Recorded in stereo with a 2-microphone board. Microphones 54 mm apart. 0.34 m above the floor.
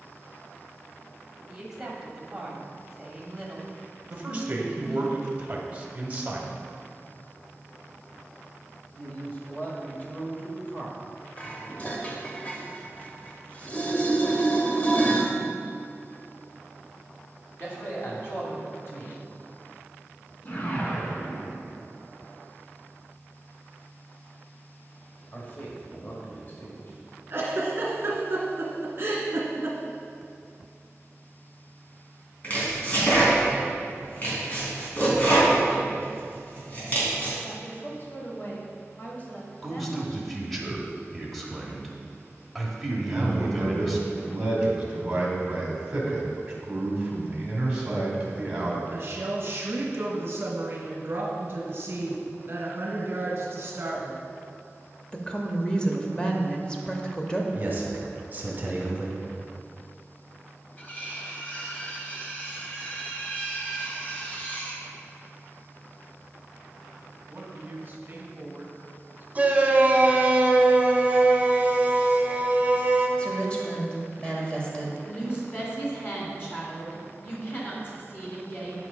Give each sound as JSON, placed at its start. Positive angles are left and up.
{"t": 1.5, "sound": "a woman speaking", "side_deg": -5, "distance_m": 1.7}
{"t": 4.1, "sound": "a man speaking", "side_deg": -25, "distance_m": 1.3}
{"t": 8.9, "sound": "a man speaking", "side_deg": 30, "distance_m": 1.5}
{"t": 11.4, "sound": "dishes clattering", "side_deg": 25, "distance_m": 0.9}
{"t": 17.6, "sound": "a man speaking", "side_deg": 45, "distance_m": 2.0}
{"t": 20.4, "sound": "a whoosh", "side_deg": 35, "distance_m": 1.2}
{"t": 25.3, "sound": "a man speaking", "side_deg": 35, "distance_m": 1.2}
{"t": 27.3, "sound": "a giggle", "side_deg": -45, "distance_m": 1.9}
{"t": 32.4, "sound": "chopping", "side_deg": 35, "distance_m": 3.0}
{"t": 37.4, "sound": "a woman speaking", "side_deg": 40, "distance_m": 1.7}
{"t": 39.6, "sound": "a man speaking", "side_deg": 0, "distance_m": 1.5}
{"t": 43.0, "sound": "a man speaking", "side_deg": -15, "distance_m": 2.0}
{"t": 48.9, "sound": "a woman speaking", "side_deg": -45, "distance_m": 1.2}
{"t": 55.1, "sound": "a woman speaking", "side_deg": 15, "distance_m": 0.8}
{"t": 57.5, "sound": "a man speaking", "side_deg": -35, "distance_m": 1.9}
{"t": 60.8, "sound": "cutlery clinking", "side_deg": 30, "distance_m": 1.1}
{"t": 67.3, "sound": "a man speaking", "side_deg": -30, "distance_m": 2.0}
{"t": 69.3, "sound": "a shout", "side_deg": -30, "distance_m": 1.0}
{"t": 73.2, "sound": "a woman speaking", "side_deg": 20, "distance_m": 1.5}
{"t": 75.0, "sound": "a woman speaking", "side_deg": 45, "distance_m": 2.5}